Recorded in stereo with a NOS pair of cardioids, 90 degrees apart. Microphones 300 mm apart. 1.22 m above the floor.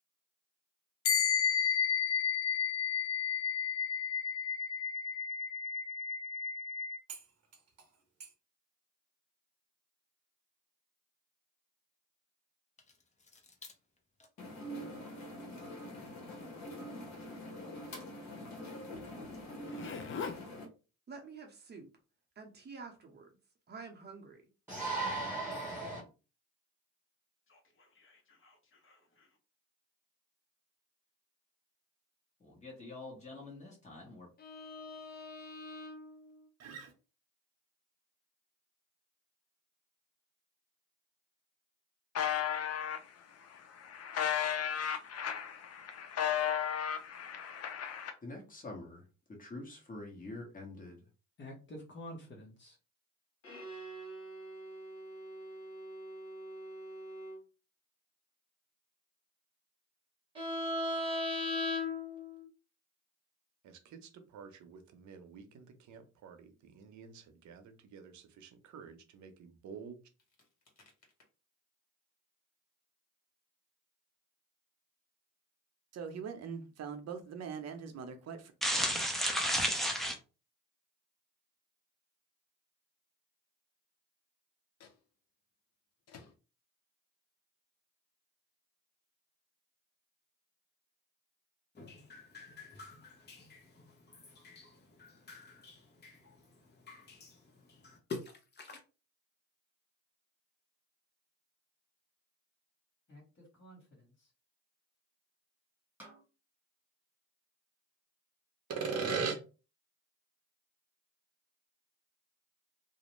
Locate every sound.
1.1 s a bell: 50° left, 0.6 m
7.1 s cutlery clinking: 60° right, 0.9 m
12.8 s keys jangling: 25° left, 0.6 m
14.4 s dishes clattering: 70° left, 0.9 m
19.7 s a zipper: 40° left, 0.5 m
21.1 s a woman speaking: 35° right, 0.7 m
24.7 s a shout: 10° right, 0.9 m
27.5 s whispering: 45° left, 1.0 m
32.4 s a man speaking: 25° left, 1.0 m
34.4 s a violin: 35° left, 0.5 m
36.6 s a guitar: 60° right, 0.7 m
42.1 s a buzzer: 55° left, 0.6 m
48.2 s a man speaking: 30° left, 1.1 m
51.4 s a man speaking: 40° left, 0.8 m
53.4 s a violin: 65° left, 1.5 m
60.4 s a violin: 20° right, 1.0 m
63.6 s a man speaking: 70° right, 0.7 m
70.2 s a crack: 60° left, 1.4 m
75.9 s a man speaking: 55° right, 0.7 m
78.6 s crumpling: straight ahead, 0.5 m
84.8 s a microwave: 55° left, 0.6 m
91.8 s dripping: 35° left, 0.9 m
98.1 s a splash: 35° left, 0.7 m
103.1 s a man speaking: 40° left, 1.5 m
106.0 s a snare drum: 5° right, 1.1 m
108.7 s sawing: 55° right, 0.8 m